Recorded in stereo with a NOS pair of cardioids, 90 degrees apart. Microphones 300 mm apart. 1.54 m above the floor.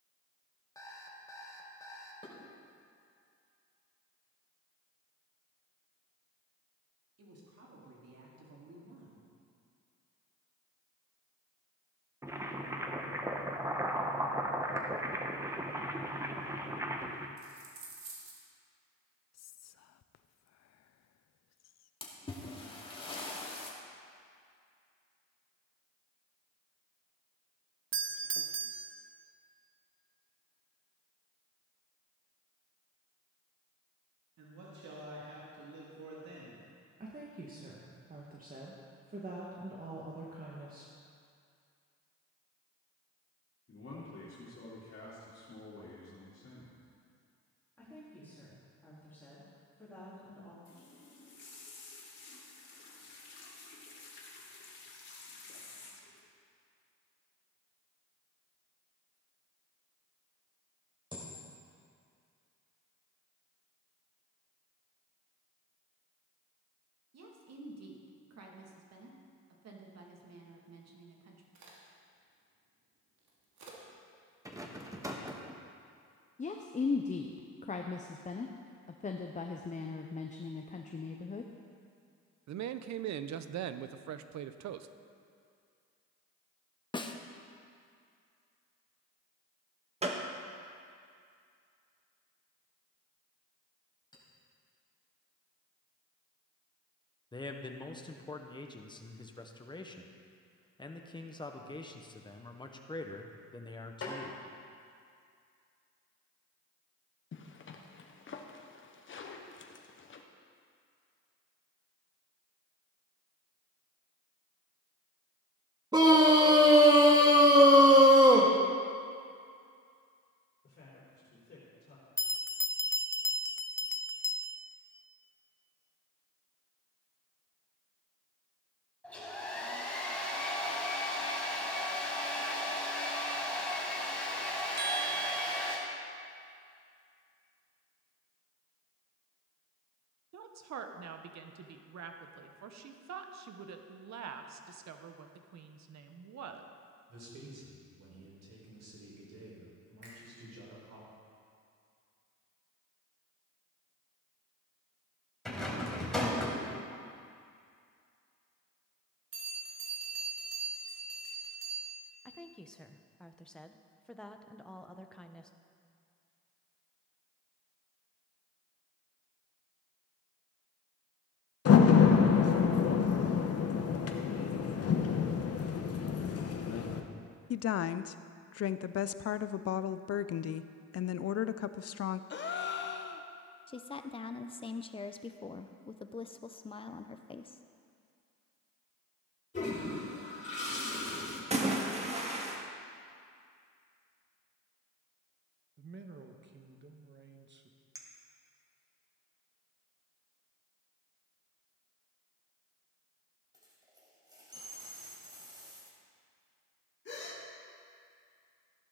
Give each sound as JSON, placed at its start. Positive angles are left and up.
{"t": 0.8, "sound": "an alarm clock", "azimuth_deg": 10, "distance_m": 2.0}
{"t": 2.2, "sound": "dishes clattering", "azimuth_deg": 20, "distance_m": 5.0}
{"t": 7.2, "sound": "a woman speaking", "azimuth_deg": -50, "distance_m": 4.0}
{"t": 12.2, "sound": "boiling", "azimuth_deg": -10, "distance_m": 1.2}
{"t": 17.4, "sound": "a dropped coin", "azimuth_deg": -65, "distance_m": 3.0}
{"t": 19.3, "sound": "whispering", "azimuth_deg": 60, "distance_m": 0.7}
{"t": 22.0, "sound": "a splash", "azimuth_deg": 20, "distance_m": 2.5}
{"t": 27.9, "sound": "a doorbell", "azimuth_deg": -40, "distance_m": 0.9}
{"t": 34.4, "sound": "a man speaking", "azimuth_deg": -65, "distance_m": 2.5}
{"t": 37.0, "sound": "a woman speaking", "azimuth_deg": -30, "distance_m": 1.7}
{"t": 43.7, "sound": "a man speaking", "azimuth_deg": 45, "distance_m": 3.5}
{"t": 47.8, "sound": "a woman speaking", "azimuth_deg": 5, "distance_m": 3.5}
{"t": 50.6, "sound": "a running tap", "azimuth_deg": 40, "distance_m": 3.0}
{"t": 61.1, "sound": "a dropped coin", "azimuth_deg": -15, "distance_m": 3.5}
{"t": 67.1, "sound": "a woman speaking", "azimuth_deg": -60, "distance_m": 2.5}
{"t": 71.5, "sound": "a crack", "azimuth_deg": -65, "distance_m": 2.5}
{"t": 74.5, "sound": "a rattle", "azimuth_deg": -10, "distance_m": 1.4}
{"t": 76.4, "sound": "a woman speaking", "azimuth_deg": 25, "distance_m": 0.8}
{"t": 82.5, "sound": "a man speaking", "azimuth_deg": -70, "distance_m": 0.7}
{"t": 86.9, "sound": "a snare drum", "azimuth_deg": 15, "distance_m": 1.0}
{"t": 90.0, "sound": "a gunshot", "azimuth_deg": -20, "distance_m": 1.4}
{"t": 94.1, "sound": "a clink", "azimuth_deg": 15, "distance_m": 5.5}
{"t": 97.3, "sound": "a man speaking", "azimuth_deg": 15, "distance_m": 1.3}
{"t": 104.0, "sound": "a snare drum", "azimuth_deg": 55, "distance_m": 3.5}
{"t": 107.3, "sound": "a zipper", "azimuth_deg": 40, "distance_m": 1.2}
{"t": 115.9, "sound": "a scream", "azimuth_deg": -15, "distance_m": 2.5}
{"t": 120.6, "sound": "a man speaking", "azimuth_deg": 35, "distance_m": 4.5}
{"t": 122.2, "sound": "a bell", "azimuth_deg": 10, "distance_m": 0.6}
{"t": 129.0, "sound": "a hair dryer", "azimuth_deg": 5, "distance_m": 4.0}
{"t": 134.8, "sound": "a chime", "azimuth_deg": -35, "distance_m": 0.7}
{"t": 140.3, "sound": "a woman speaking", "azimuth_deg": -65, "distance_m": 1.1}
{"t": 147.1, "sound": "a man speaking", "azimuth_deg": -60, "distance_m": 5.0}
{"t": 150.0, "sound": "a finger snap", "azimuth_deg": -35, "distance_m": 4.0}
{"t": 155.4, "sound": "a rattle", "azimuth_deg": 0, "distance_m": 3.5}
{"t": 159.3, "sound": "a bell", "azimuth_deg": -50, "distance_m": 4.5}
{"t": 162.2, "sound": "a woman speaking", "azimuth_deg": 5, "distance_m": 0.9}
{"t": 171.7, "sound": "a door slam", "azimuth_deg": 55, "distance_m": 1.2}
{"t": 177.5, "sound": "a woman speaking", "azimuth_deg": 55, "distance_m": 0.6}
{"t": 182.3, "sound": "a gasp", "azimuth_deg": 40, "distance_m": 0.9}
{"t": 183.7, "sound": "a woman speaking", "azimuth_deg": 20, "distance_m": 0.6}
{"t": 189.5, "sound": "a toilet flushing", "azimuth_deg": 25, "distance_m": 5.5}
{"t": 191.5, "sound": "a splash", "azimuth_deg": -20, "distance_m": 1.7}
{"t": 195.8, "sound": "a man speaking", "azimuth_deg": -40, "distance_m": 1.3}
{"t": 197.9, "sound": "a clink", "azimuth_deg": -10, "distance_m": 1.5}
{"t": 203.5, "sound": "a dropped coin", "azimuth_deg": -15, "distance_m": 3.5}
{"t": 207.1, "sound": "a gasp", "azimuth_deg": 40, "distance_m": 2.5}